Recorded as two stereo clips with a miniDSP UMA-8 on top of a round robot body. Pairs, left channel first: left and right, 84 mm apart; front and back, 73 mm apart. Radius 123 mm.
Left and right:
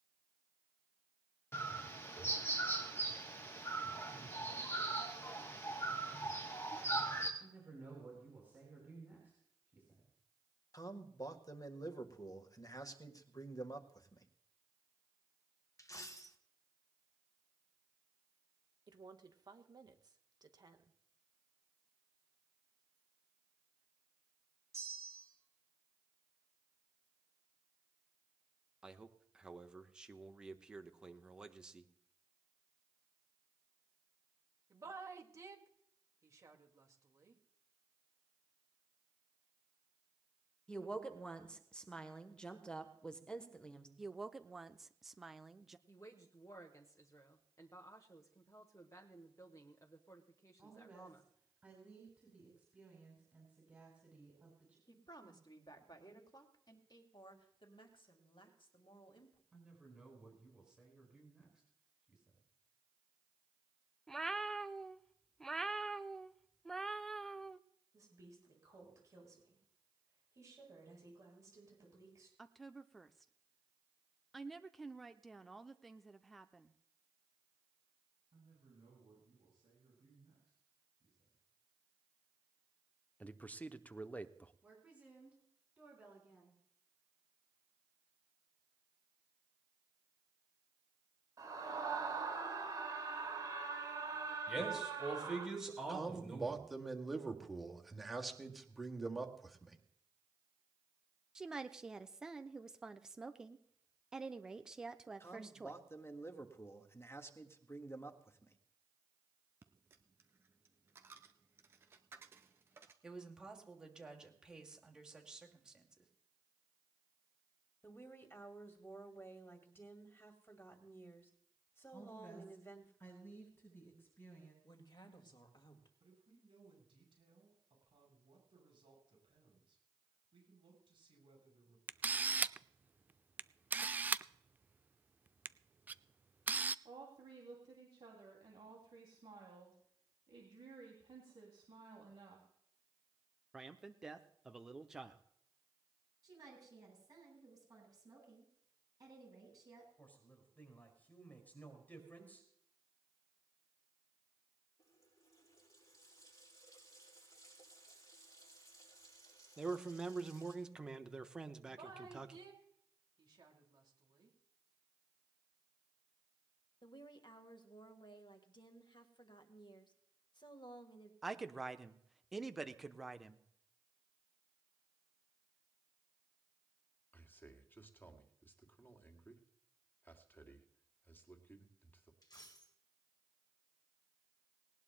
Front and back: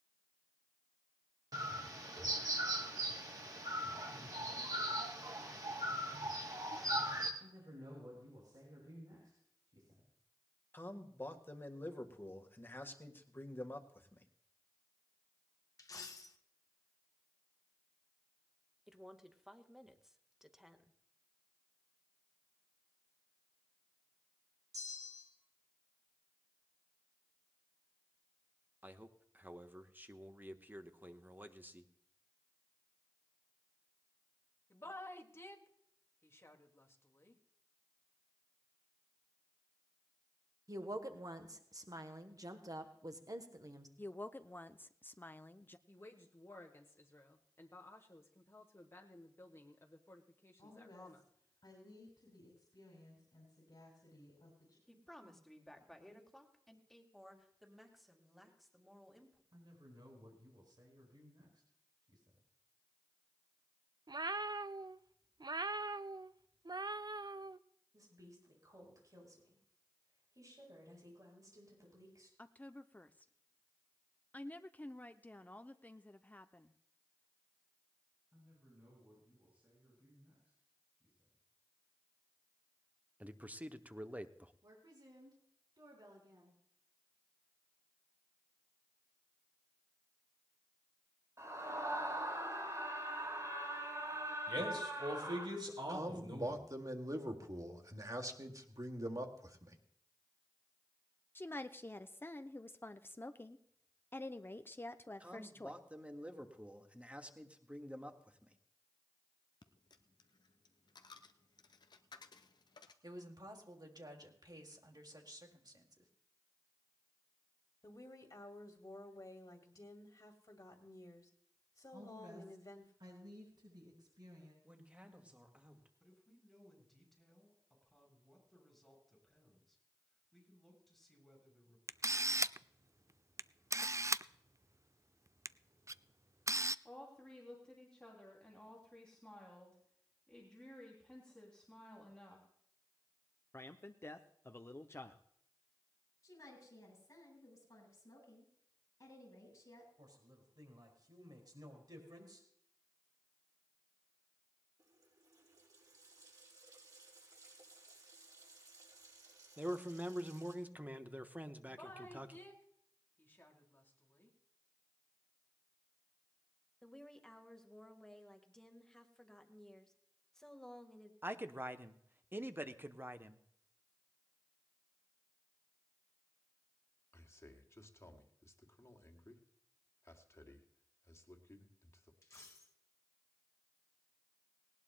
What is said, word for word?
Tom bought them in Liverpool and asked me to bring them up with me. It wanted five minutes to ten. I hope, however, she will reappear to claim her legacy. Goodbye, Dick, he shouted lustily. He awoke at once, smiling, jumped up, was instantly him. He awoke at once, smiling. Ju- he waged war against Israel, and Baasha was compelled to abandon the building of the fortifications at Ramah. I leave to the experience and sagacity of the... He promised to be back by eight o'clock and eight, or the maxim lacks the moral import. I never know what you will say or do next, she said. Meow, meow, meow. This beastly cold kills me. He shivered as he glanced into the bleak... October first. I never can write down all the things that have happened. I never know what you will say or do next, she said. And he proceeded to relate the whole... Work resumed. Doorbell again. Yes, all figures are... Tom bought them in Liverpool and asked me to bring them up with me. She might if she had a son who was fond of smoking. At any rate, she ought to have Tom first choice. Tom bought them in Liverpool and asked me to bring them up with me. It was impossible to judge a pace under such circumstances. The weary hours wore away like dim, half-forgotten years. So All long and eventful. I leave to the experience. When candles are out. But if we know in detail upon what the result depends, we can look to see whether the... All three looked at each other, and all three smiled. A dreary, pensive smile enough. Triumphant death of a little child. She might if she had a son who was fond of smoking. At any rate, she had... Of course, a little thing like you makes no difference. They were from members of Morgan's command to their friends back Bye, in Kentucky. Dick, he shouted lustily. The weary hours wore away like dim, half-forgotten years. So long and... I could ride him. Anybody could ride him. I say, just tell me, is the Colonel angry? Asked Teddy, as looking into the...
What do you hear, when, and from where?
1.5 s a bird: 150° left, 2.5 m
7.4 s a man speaking: 155° right, 5 m
10.7 s a man speaking: 55° left, 1.6 m
15.8 s a dropped coin: 40° left, 1.2 m
18.9 s a woman speaking: 100° right, 1.6 m
24.7 s a bell: 145° right, 5.5 m
28.8 s a man speaking: 160° right, 1.3 m
34.7 s a woman speaking: 45° right, 2 m
40.7 s a woman speaking: 165° left, 1.4 m
44.0 s a woman speaking: 5° right, 0.9 m
45.9 s a woman speaking: 45° left, 1.4 m
50.6 s a woman speaking: 20° right, 5 m
54.9 s a woman speaking: 85° left, 2 m
57.1 s a woman speaking: 90° left, 2 m
59.5 s a man speaking: 170° right, 4.5 m
64.1 s a cat meowing: 175° left, 0.6 m
67.9 s a woman speaking: 140° right, 8 m
72.4 s a woman speaking: 5° left, 0.9 m
78.3 s a man speaking: 110° right, 9.5 m
83.2 s a man speaking: 140° left, 1.0 m
84.6 s a woman speaking: 165° right, 4 m
91.4 s a scream: 135° right, 5.5 m
94.5 s a man speaking: 175° right, 6 m
95.9 s a man speaking: straight behind, 2 m
101.3 s a woman speaking: 15° right, 0.9 m
105.2 s a man speaking: 120° left, 1.6 m
109.6 s a dropped coin: 25° right, 0.6 m
113.0 s a woman speaking: 170° right, 2.5 m
117.8 s a woman speaking: 25° left, 2.5 m
121.9 s a woman speaking: 155° left, 7 m
124.6 s a woman speaking: 110° left, 2.5 m
126.0 s a man speaking: 90° right, 7.5 m
131.9 s a camera shutter: 155° right, 0.5 m
136.8 s a woman speaking: 80° right, 3 m
143.5 s a man speaking: 10° right, 0.9 m
146.2 s a woman speaking: 45° right, 7.5 m
150.0 s a man speaking: 160° left, 4 m
154.8 s a running tap: 140° left, 7 m
159.6 s a man speaking: 160° right, 1.2 m
161.7 s a woman speaking: 65° right, 3.5 m
166.8 s a woman speaking: 80° left, 1.8 m
171.2 s a man speaking: 175° right, 1.1 m
177.1 s a man speaking: 30° left, 2 m
182.2 s a dropped coin: 50° left, 1.9 m